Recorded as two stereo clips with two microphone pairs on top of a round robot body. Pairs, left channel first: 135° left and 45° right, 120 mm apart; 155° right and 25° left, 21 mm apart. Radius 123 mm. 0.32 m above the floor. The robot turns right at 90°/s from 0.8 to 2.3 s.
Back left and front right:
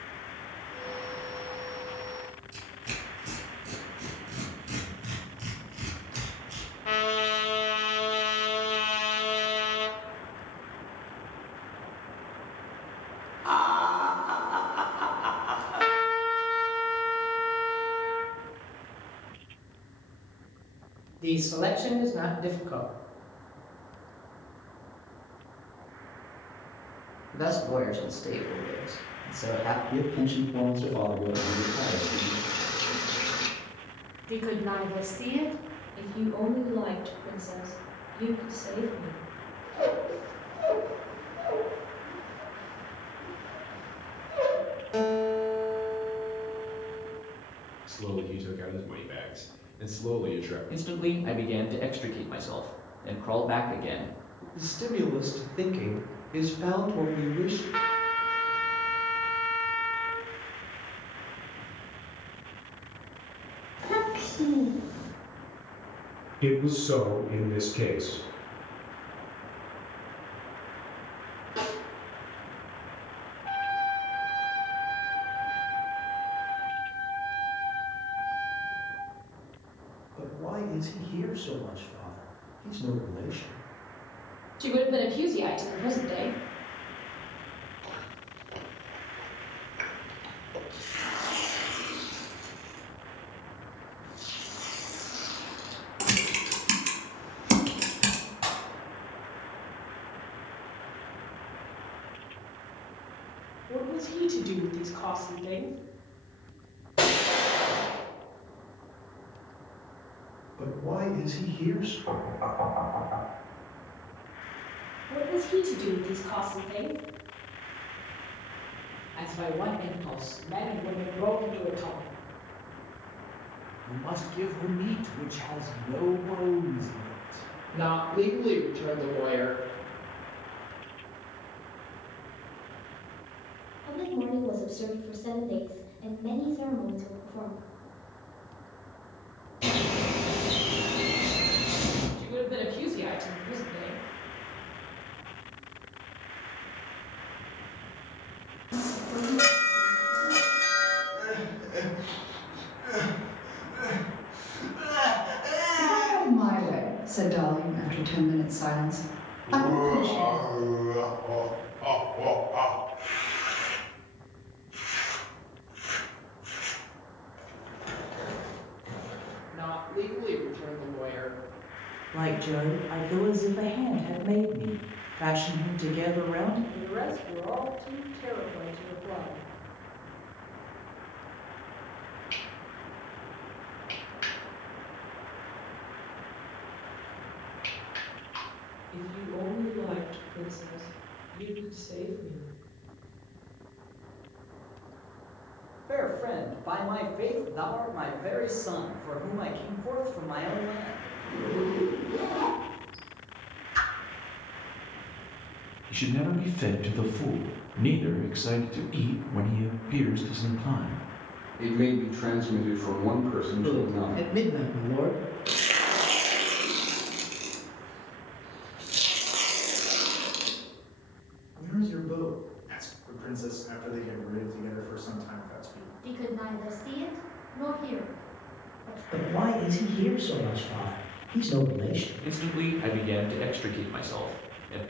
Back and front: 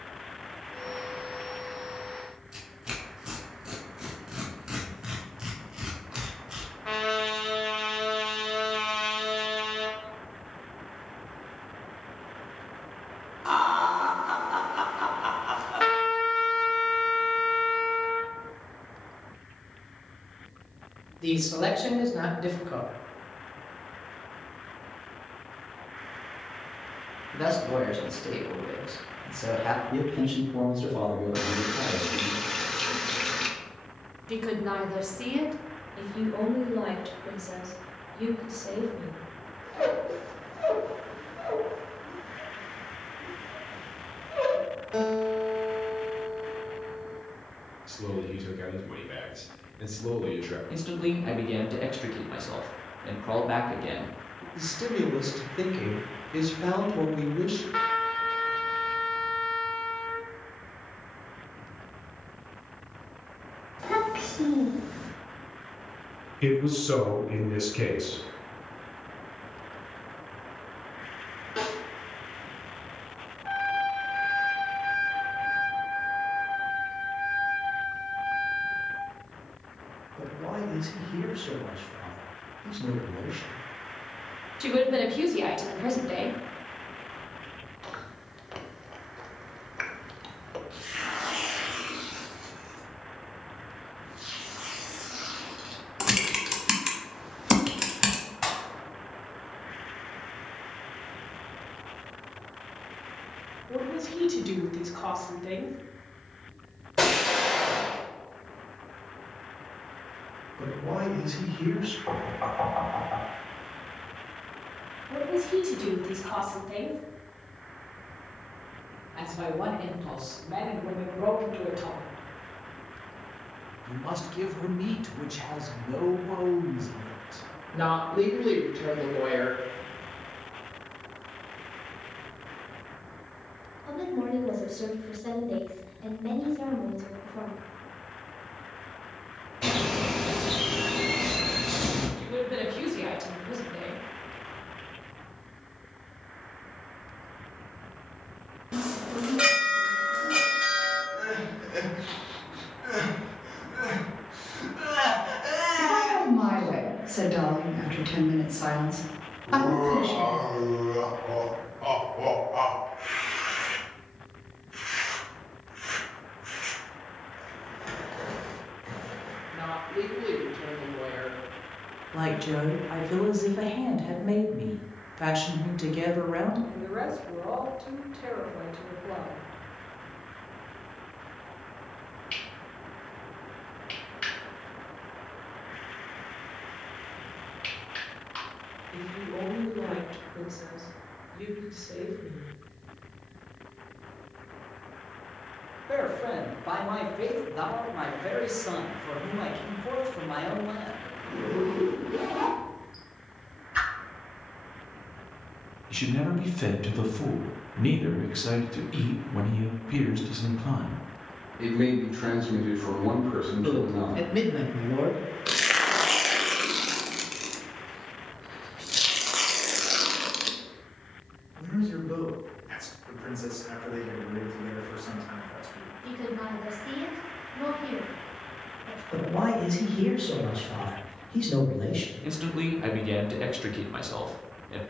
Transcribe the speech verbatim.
The selection is not difficult. Best lawyers in the state were wigs. So half the pension for Mister Fothergill and retire from the officials. You could neither see it. If you only liked, Princess, you could save me. Slowly he took out his money bags, and slowly a trap. Instantly, I began to extricate myself, and crawl back again. The stimulus to thinking is found when we wish... It was so in this case. But why is he here so much, Father? He's no relation. She would have been a Puseyite in the present day. What was he to do with these costly things? But why is he here? What was he to do with these costly things? As by one impulse, men and women broke into a tunnel. You must give her meat which has no bones in it. Not legally, returned the lawyer. Public mourning was observed for seven days, and many ceremonies were performed. She would have been a Puseyite in the present day. If I had my way, said Dolly after ten minutes' silence, I would punish him. Not legally, returned the lawyer. Like Job, I feel as if a hand had made me, fashioning together round... And the rest were all too terrified to reply. If you only liked, Princess, you could save me. Fair friend, by my faith, thou art my very son, for whom I came forth from my own land. He should never be fed to the full, neither excited to eat when he appears disinclined. It may be transmitted from one person to another. At midnight, my lord. Where's your bow? Ask the princess after they had ridden together for some time without speaking. He could neither see it nor hear it. But, but why is he here so much, Father? He's no relation. Instantly, I began to extricate myself, and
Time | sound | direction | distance
2.5 | tearing paper | 35° right | 0.7 m
6.8 | a trumpet | 130° left | 0.5 m
13.4 | laughter | 20° left | 0.8 m
15.8 | a trumpet | 135° right | 0.5 m
21.2 | a man speaking | 105° right | 1.2 m
27.3 | a man speaking | straight behind | 1.1 m
29.9 | a man speaking | 80° left | 1.4 m
31.4 | a running tap | 155° left | 0.7 m
34.3 | a woman speaking | 25° right | 0.8 m
36.0 | a woman speaking | 80° right | 1.7 m
39.6 | a squeak | 100° right | 1.1 m
44.9 | a guitar | 50° left | 0.7 m
47.9 | a man speaking | 125° right | 0.9 m
50.7 | a man speaking | 175° right | 1.0 m
54.5 | a man speaking | 115° right | 1.0 m
57.7 | a trumpet | 145° right | 0.9 m
63.8 | a child speaking | 150° left | 1.7 m
66.4 | a man speaking | 85° right | 2.0 m
71.6 | a snare drum | 100° right | 1.3 m
73.4 | a trumpet | 165° left | 1.1 m
80.2 | a man speaking | 85° left | 1.3 m
84.6 | a woman speaking | 40° right | 1.1 m
87.8 | chewing | 55° right | 0.5 m
90.7 | tearing paper | 75° left | 0.8 m
96.0 | typing on a keyboard | 50° right | 0.6 m
98.4 | a pop | 80° right | 1.9 m
103.7 | a woman speaking | 130° left | 1.0 m
107.0 | an explosion | 135° left | 1.9 m
110.6 | a man speaking | 80° left | 1.4 m
112.1 | knocking | 55° right | 1.6 m
115.1 | a woman speaking | 40° right | 1.7 m
119.2 | a man speaking | 75° left | 0.9 m
123.8 | a man speaking | 165° left | 0.9 m
127.7 | a woman speaking | 90° right | 1.9 m
133.9 | a woman speaking | 130° left | 1.7 m
139.6 | a bird | 130° left | 1.7 m
142.2 | a woman speaking | 45° right | 1.6 m
148.7 | a chime | 70° left | 0.6 m
151.1 | crying | 55° right | 1.4 m
155.8 | a woman speaking | 175° right | 1.8 m
159.5 | laughter | 105° right | 1.3 m
162.9 | tearing paper | 145° left | 0.9 m
169.5 | a woman speaking | 15° right | 0.9 m
172.1 | a woman speaking | 80° right | 0.9 m
176.7 | a woman speaking | 10° left | 0.9 m
182.3 | cutlery clinking | 160° right | 2.0 m
188.9 | a woman speaking | 60° right | 1.4 m
195.9 | a man speaking | 100° right | 1.1 m
201.2 | a zipper | 100° left | 1.1 m
203.8 | a whoosh | 15° left | 1.3 m
205.9 | a man speaking | 160° right | 1.1 m
211.6 | a man speaking | 25° left | 1.1 m
213.6 | a man speaking | 125° left | 0.9 m
215.5 | tearing paper | 70° right | 0.5 m
221.6 | a man speaking | 105° left | 1.6 m
226.0 | a woman speaking | 30° left | 1.4 m
229.1 | a man speaking | 155° right | 1.7 m
232.2 | a man speaking | 5° left | 0.8 m